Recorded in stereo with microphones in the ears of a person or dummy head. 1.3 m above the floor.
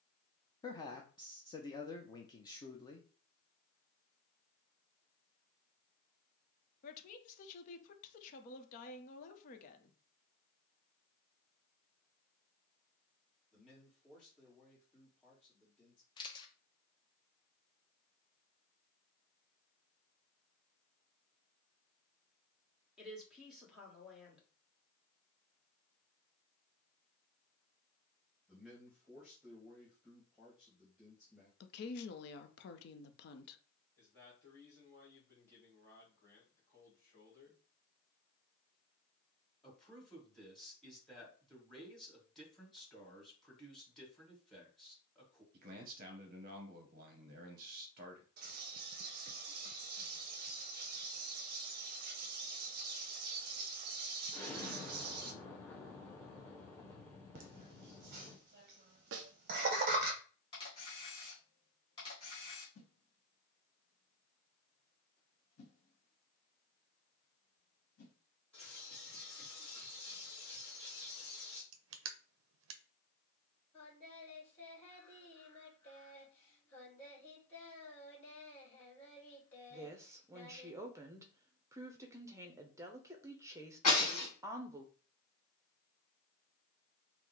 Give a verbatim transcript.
"Perhaps," said the other, winking shrewdly. "Which means that you'll be put to the trouble of dying all over again." The men forced their way through parts of the dense... It is peace upon the land. The men forced their way through parts of the dense map. Occasionally our party in the punt. Is that the reason why you've been giving Rod Grant the cold shoulder? A proof of this is that the rays of different stars produce different effects. He glanced down at an envelope lying there and started. This, when she opened, proved to contain a delicately chased envelope.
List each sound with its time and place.
0.6 s a man speaking: 20° left (ahead or behind), 0.6 m
6.8 s a woman speaking: 50° left (ahead or behind), 0.7 m
13.5 s a man speaking: centre (ahead or behind), 3 m
16.2 s a camera shutter: 20° left (ahead or behind), 0.6 m
23.0 s a woman speaking: centre (ahead or behind), 1.6 m
28.5 s a man speaking: 5° right (ahead or behind), 2 m
31.6 s a woman speaking: 55° left (ahead or behind), 0.6 m
34.0 s a man speaking: 15° left (ahead or behind), 2.5 m
39.6 s a man speaking: 5° left (ahead or behind), 1.9 m
45.5 s a man speaking: 45° right (ahead or behind), 0.8 m
48.4 s a bird: 55° right (ahead or behind), 0.6 m
54.3 s an explosion: 10° left (ahead or behind), 1.2 m
57.4 s laughter: 50° right (ahead or behind), 0.6 m
59.1 s a snare drum: 80° right, 0.5 m
60.5 s a camera shutter: 25° left (ahead or behind), 2.5 m
62.8 s a whoosh: 55° left (ahead or behind), 1.4 m
68.5 s a bird: 5° left (ahead or behind), 3 m
71.7 s crushing: 75° right (ahead or behind), 0.5 m
73.7 s singing: 20° left (ahead or behind), 1.6 m
79.7 s a woman speaking: 15° right (ahead or behind), 0.6 m
83.8 s breaking glass: 40° left (ahead or behind), 1.9 m